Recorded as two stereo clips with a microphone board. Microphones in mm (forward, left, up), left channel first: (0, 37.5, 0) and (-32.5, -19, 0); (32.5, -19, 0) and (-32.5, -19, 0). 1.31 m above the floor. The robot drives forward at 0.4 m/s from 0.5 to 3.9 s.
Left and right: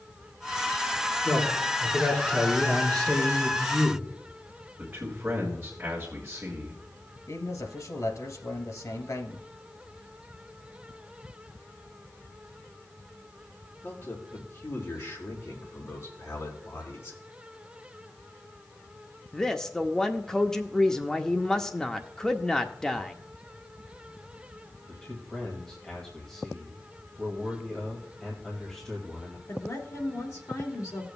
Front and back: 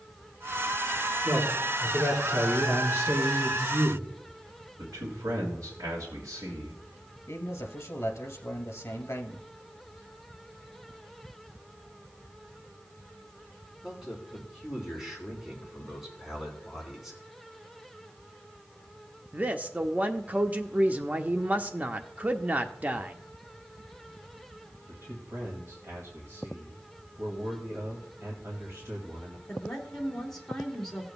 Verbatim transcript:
Well, what did I tell you I'm staying with you? The two friends as we see. Igna's official letters weren't the same kind. Felt a peculiar shrinking from those pallid bodies. This the one cogent reason why he must not, could not die. The two friends, as we see, were worthy of and understood one another. But let him once find himself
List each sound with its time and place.
1.2 s a man speaking: 120° left, 2.5 m; by 4.0 s 140° left, 3 m
4.8 s a man speaking: 175° left, 2.0 m
7.3 s a man speaking: 40° left, 2 m
13.8 s a man speaking: 95° left, 3.5 m
19.3 s a woman speaking: 135° left, 0.5 m
24.9 s a man speaking: 140° left, 2.0 m
29.5 s a woman speaking: 80° left, 2.5 m